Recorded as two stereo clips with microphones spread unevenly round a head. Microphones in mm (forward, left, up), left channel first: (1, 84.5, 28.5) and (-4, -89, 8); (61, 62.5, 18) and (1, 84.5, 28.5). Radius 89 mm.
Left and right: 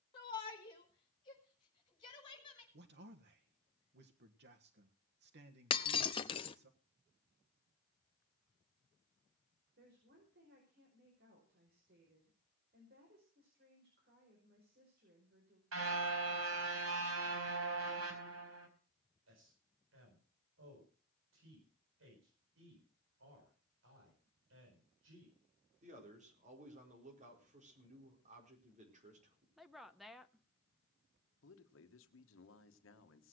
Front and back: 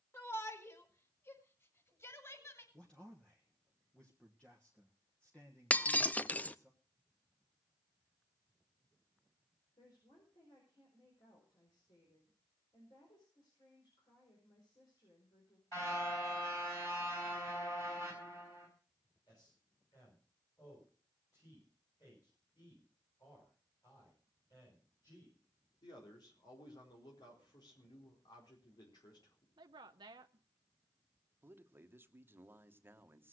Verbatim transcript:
Who are you? Get, get away from me! What are they? Whispered Jaskin, standing still. There's one thing I can't make out, I stated, and that is the strange cry of my sister in her distress. S M O T H E R I N G. The others, always on the lookout for some new object of interest. They brought that. Politically, this region lies now in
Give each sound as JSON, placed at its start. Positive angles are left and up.
{"t": 0.1, "sound": "a shout", "azimuth_deg": 25, "distance_m": 4.0}
{"t": 2.7, "sound": "a man speaking", "azimuth_deg": -95, "distance_m": 1.4}
{"t": 5.7, "sound": "breaking glass", "azimuth_deg": 45, "distance_m": 0.7}
{"t": 9.8, "sound": "a woman speaking", "azimuth_deg": -55, "distance_m": 5.5}
{"t": 15.7, "sound": "a car horn", "azimuth_deg": -90, "distance_m": 4.5}
{"t": 19.3, "sound": "a man speaking", "azimuth_deg": -75, "distance_m": 8.5}
{"t": 25.8, "sound": "a man speaking", "azimuth_deg": -40, "distance_m": 4.5}
{"t": 29.6, "sound": "a woman speaking", "azimuth_deg": 180, "distance_m": 0.7}
{"t": 31.4, "sound": "a man speaking", "azimuth_deg": 100, "distance_m": 1.3}